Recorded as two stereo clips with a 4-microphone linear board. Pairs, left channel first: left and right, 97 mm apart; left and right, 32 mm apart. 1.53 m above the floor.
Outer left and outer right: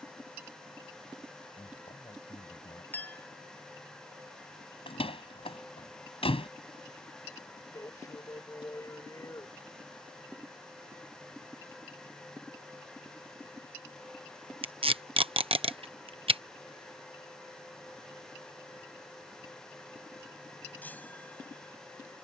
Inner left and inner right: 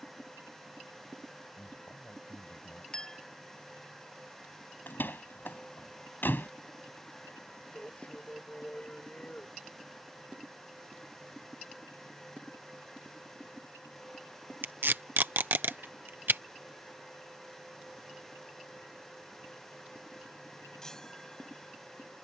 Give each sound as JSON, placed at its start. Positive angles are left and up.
{"t": 1.6, "sound": "a man speaking", "side_deg": 50}
{"t": 2.9, "sound": "a clink", "side_deg": 20}
{"t": 4.9, "sound": "a door slam", "side_deg": 70}
{"t": 7.7, "sound": "a man speaking", "side_deg": 35}
{"t": 14.6, "sound": "tape being pulled", "side_deg": -70}
{"t": 20.8, "sound": "a chime", "side_deg": 15}